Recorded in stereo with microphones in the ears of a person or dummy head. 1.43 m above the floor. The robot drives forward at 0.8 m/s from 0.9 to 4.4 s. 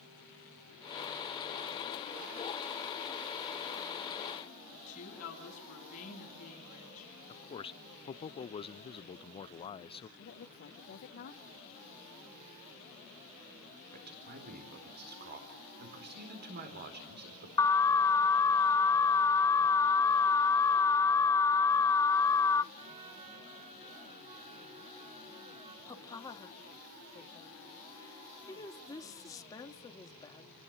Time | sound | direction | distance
4.7 | a woman speaking | 45° left (ahead or behind) | 9.5 m
7.3 | a man speaking | 25° left (ahead or behind) | 0.6 m
10.2 | a woman speaking | 45° left (ahead or behind) | 1.9 m
13.9 | a man speaking | 55° right (ahead or behind) | 4 m
17.6 | an alarm | 15° left (ahead or behind) | 0.6 m
22.7 | a flute | 30° right (ahead or behind) | 5 m
25.9 | a woman speaking | 25° left (ahead or behind) | 2 m